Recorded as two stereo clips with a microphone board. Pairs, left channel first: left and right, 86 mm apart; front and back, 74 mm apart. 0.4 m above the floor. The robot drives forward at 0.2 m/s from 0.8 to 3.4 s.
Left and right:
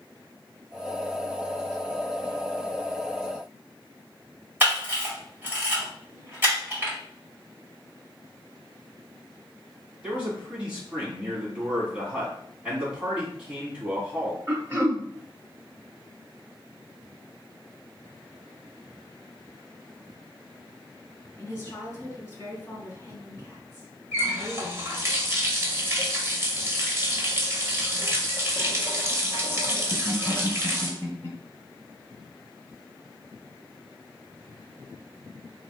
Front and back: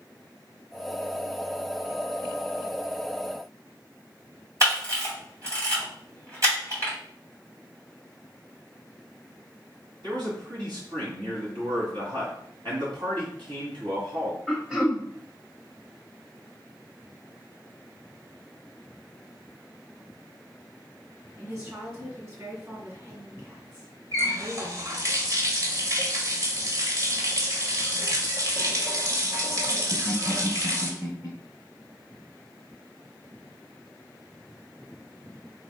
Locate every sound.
4.6 s a camera shutter: 150° right, 2 m
10.0 s a man speaking: 165° right, 3 m
14.5 s throat clearing: 115° right, 1.1 m
21.4 s a woman speaking: 140° left, 2.5 m
24.1 s a running tap: 145° right, 0.9 m
29.9 s laughter: 145° left, 2.5 m